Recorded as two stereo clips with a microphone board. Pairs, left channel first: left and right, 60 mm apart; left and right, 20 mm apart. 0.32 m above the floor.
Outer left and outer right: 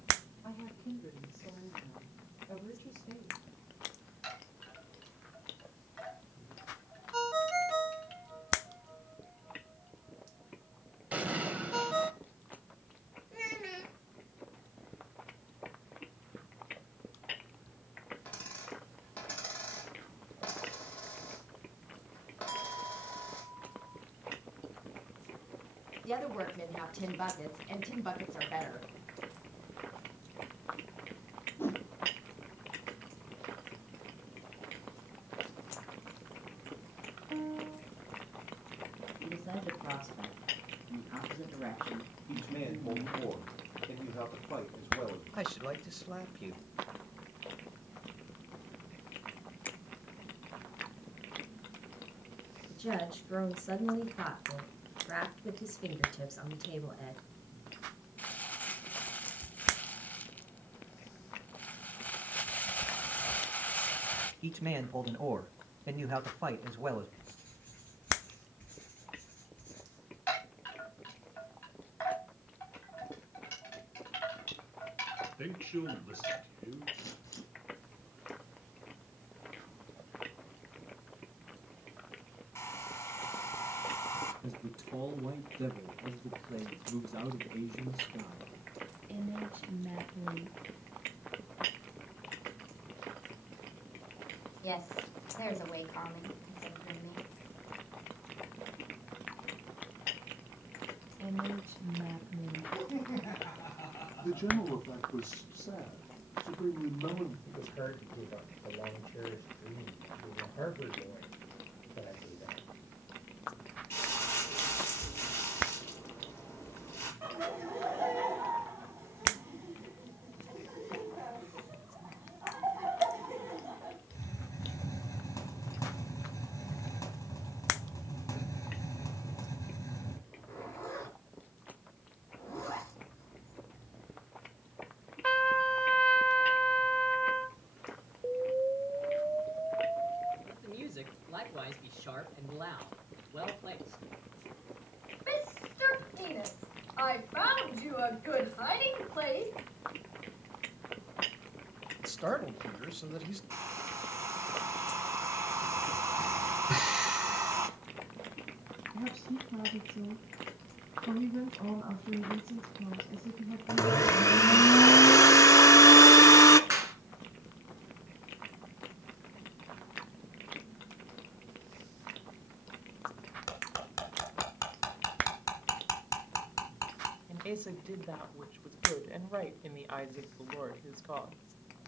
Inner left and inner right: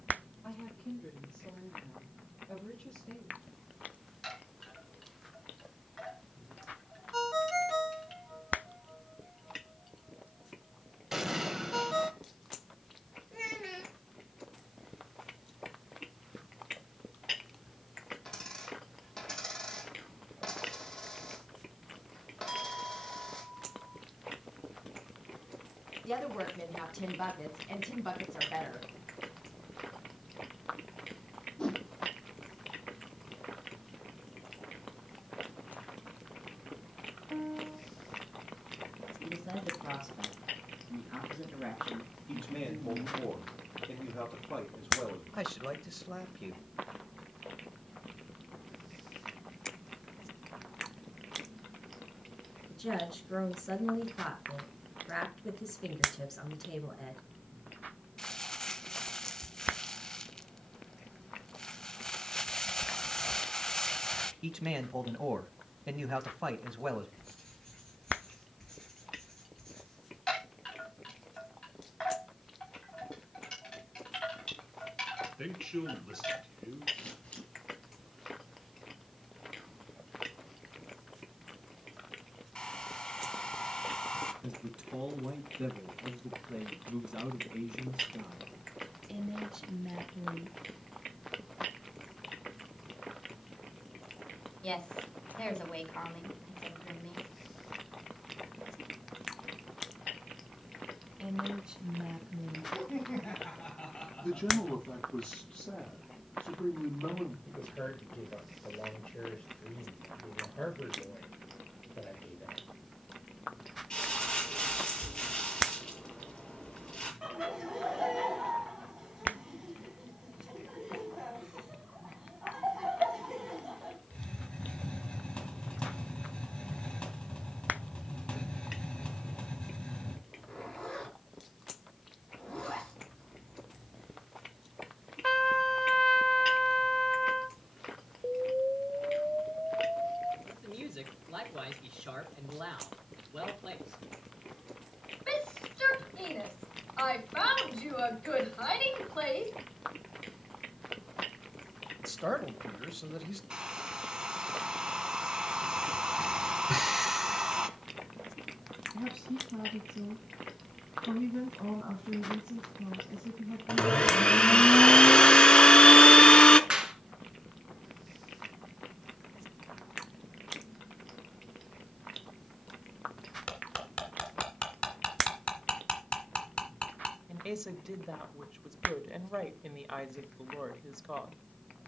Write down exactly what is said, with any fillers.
I have kindred in Solangor, a rich estate. The other workmen have tin buckets, and tin buckets are better. Beside the prospect, in the opposite direction. Each man holds a sword. They knew how to fight as well as... I should like to slap you. The judge, growing suddenly thoughtful, rapped with his fingertips on the table edge. Each man pulled an oar and knew how to fight as well as... Think she'll listen to you? As the tall white devil of the play moves out of Asian sky. Image Maplin. Yes, there's a way, Carling, he said grimly. Image Maplin. The general effect was sad, supremely melancholy. It was hard to give up the long-cherished dream of being a Harvard boy, but I gave in. Music likewise be sharp and loud and well placed. Mister Penis, I found you a good hiding place. It startled Peter so that he's... Perhaps he felt it so, for he went on after an instant's pause as if he had been... Asa did that which was good and right in the eyes of the Lord his God.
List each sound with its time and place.
0.4 s a woman speaking: 45° left (ahead or behind), 9.5 m; by 3.4 s 35° left (ahead or behind), 8 m
4.2 s a chime: 10° left (ahead or behind), 4 m
7.1 s a ringtone: 10° right (ahead or behind), 0.8 m
11.1 s an explosion: 25° right (ahead or behind), 1.3 m
13.3 s a child speaking: 5° left (ahead or behind), 4 m
18.2 s a dropped coin: 25° left (ahead or behind), 4 m
22.5 s a clink: 65° right (ahead or behind), 1.2 m
26.1 s a woman speaking: 10° left (ahead or behind), 2.5 m
31.6 s a whoosh: 40° left (ahead or behind), 1.9 m
37.3 s a piano: 65° right (ahead or behind), 0.8 m
39.2 s a man speaking: 35° right (ahead or behind), 5 m
42.3 s a man speaking: 35° left (ahead or behind), 7.5 m
45.3 s a man speaking: centre (ahead or behind), 1.2 m
49.6 s a finger snap: 30° left (ahead or behind), 0.9 m
52.7 s a woman speaking: 10° left (ahead or behind), 3.5 m
58.2 s crumpling: 30° left (ahead or behind), 0.5 m
64.4 s a man speaking: 45° right (ahead or behind), 1.7 m
67.2 s writing: 25° left (ahead or behind), 7 m
70.3 s a chime: 30° left (ahead or behind), 9 m
75.4 s a man speaking: 35° right (ahead or behind), 3 m
76.9 s scissors: 65° left (ahead or behind), 5 m
82.5 s a hair dryer: 50° left (ahead or behind), 1.7 m
84.4 s a man speaking: 65° right (ahead or behind), 2.5 m
89.1 s a woman speaking: 30° right (ahead or behind), 4.5 m
94.6 s a woman speaking: 50° left (ahead or behind), 2.5 m
101.2 s a woman speaking: 35° right (ahead or behind), 2.5 m
102.7 s laughter: 55° left (ahead or behind), 3 m
104.2 s a man speaking: 40° left (ahead or behind), 9.5 m
107.5 s a man speaking: 55° left (ahead or behind), 7.5 m
113.9 s crumpling: 40° left (ahead or behind), 7.5 m
117.2 s laughter: 40° right (ahead or behind), 2 m
124.1 s a hiss: 70° left (ahead or behind), 2.5 m
130.3 s a zipper: 45° left (ahead or behind), 6 m
135.2 s a trumpet: 15° left (ahead or behind), 0.6 m
138.2 s an explosion: 5° right (ahead or behind), 1.2 m
140.5 s a man speaking: 50° right (ahead or behind), 4 m
145.3 s a shout: 40° left (ahead or behind), 2.0 m
152.0 s a man speaking: centre (ahead or behind), 1.4 m
153.5 s a hair dryer: 50° right (ahead or behind), 1.1 m
156.7 s breathing: 15° right (ahead or behind), 0.9 m
158.9 s a woman speaking: 45° right (ahead or behind), 3.5 m
163.7 s a blender: 65° left (ahead or behind), 0.7 m
166.7 s a clap: 55° right (ahead or behind), 3 m
173.5 s cutlery clinking: 65° left (ahead or behind), 2.5 m
177.3 s a woman speaking: 25° right (ahead or behind), 1.1 m